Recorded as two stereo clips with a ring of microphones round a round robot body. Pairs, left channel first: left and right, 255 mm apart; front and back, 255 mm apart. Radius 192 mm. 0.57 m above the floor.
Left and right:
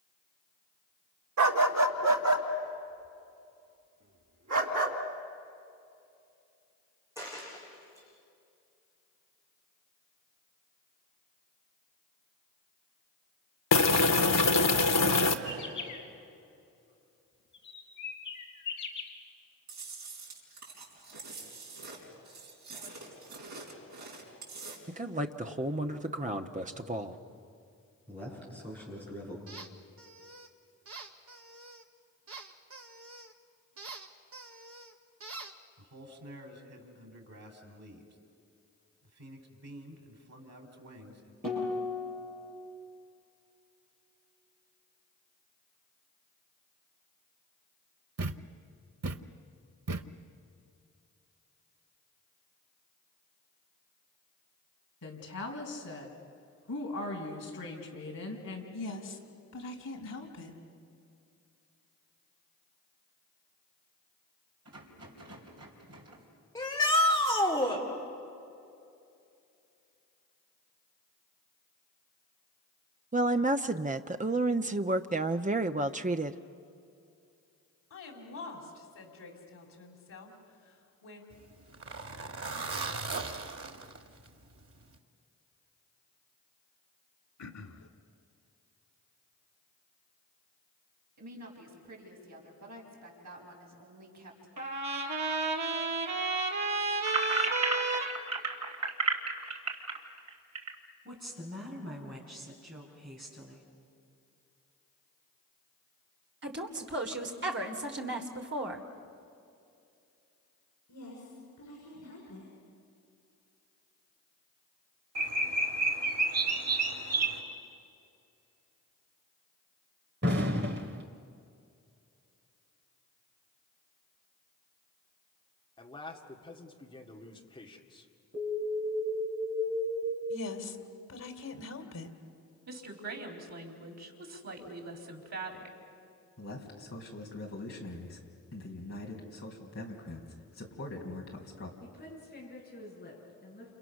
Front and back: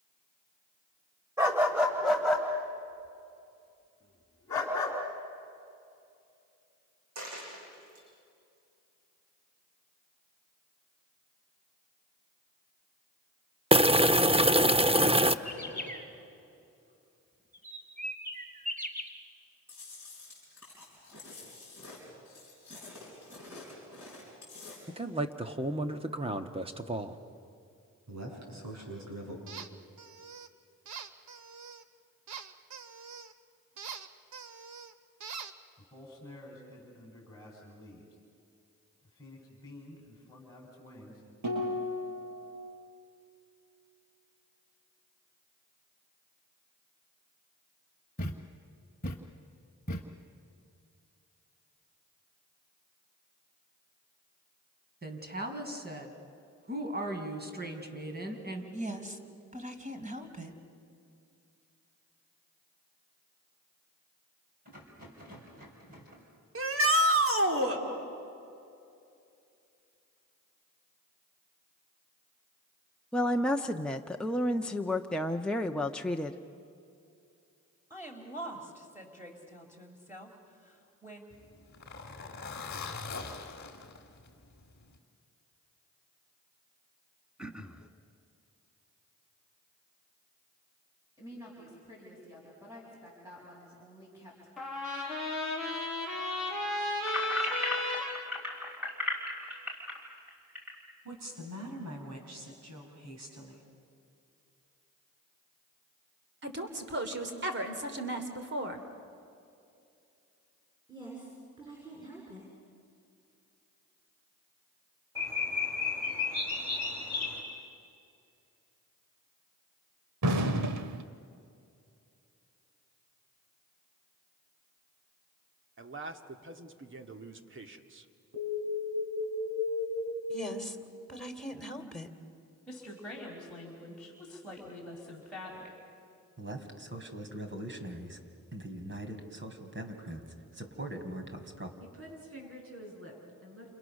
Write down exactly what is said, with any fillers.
I think I like the home under the ground best of all. Left socialist rebel. The whole snare is hidden under grass and leaves. The phoenix beamed and flung out its wings and... Then Talus said, "Who are you, strange maiden?" And yes, but I can't help it. No! Well, I must admit, the Ullerans who work there are very well treated. I am lost, said Drakestail to himself, when... It may not be as pretty as the other, but I expect that one is only kept. What's the matter, my wench? Said Joe hastily. I don't suppose she was ever in such a mess before. Yes, but I can't help it. At last, the peasants began to lose patience. Yes, but I can't help it. Mister Graham's language was slightly less emphatic. Left socialist revolutionaries and the United Social Democrats supported Mortoff's proposal. He put his finger to his lip and looked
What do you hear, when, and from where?
1.4 s a dog barking: 100° right, 1.1 m; by 5.0 s 80° right, 3 m
7.2 s a dropped coin: 175° right, 8 m
13.7 s boiling: 110° left, 0.8 m
15.4 s a bird: 120° left, 3 m
19.7 s chewing: 100° right, 6 m
24.9 s a man speaking: 125° right, 1.1 m
28.1 s a man speaking: 165° right, 7.5 m
29.5 s a squeak: 140° right, 0.6 m
35.8 s a man speaking: 80° right, 4.5 m
41.4 s a guitar: 155° right, 7.5 m
48.2 s a thud: 65° right, 0.9 m
55.0 s a woman speaking: 130° left, 4.5 m
58.7 s a woman speaking: 120° left, 3.5 m
64.7 s a rattle: 115° right, 3.5 m
66.5 s a shout: 170° left, 2 m
73.1 s a woman speaking: 80° right, 0.7 m
77.9 s a woman speaking: 100° left, 3 m
81.3 s a zipper: 60° right, 1.5 m
87.4 s throat clearing: 95° left, 2 m
91.2 s a woman speaking: 100° right, 5.5 m
94.6 s a trumpet: 90° right, 2.5 m
97.1 s keys jangling: 95° right, 2.5 m
101.0 s a woman speaking: 150° right, 5 m
106.4 s a woman speaking: 135° right, 2 m
110.9 s a woman speaking: 110° left, 7 m
115.2 s a bird: 80° right, 3.5 m
120.2 s an explosion: 150° right, 0.8 m
125.8 s a man speaking: 160° left, 1.9 m
128.3 s an alarm: 155° right, 6 m
130.3 s a woman speaking: 90° left, 2.5 m
132.7 s a woman speaking: 85° right, 4 m
136.4 s a man speaking: 140° left, 3.5 m
141.8 s a woman speaking: 150° left, 8 m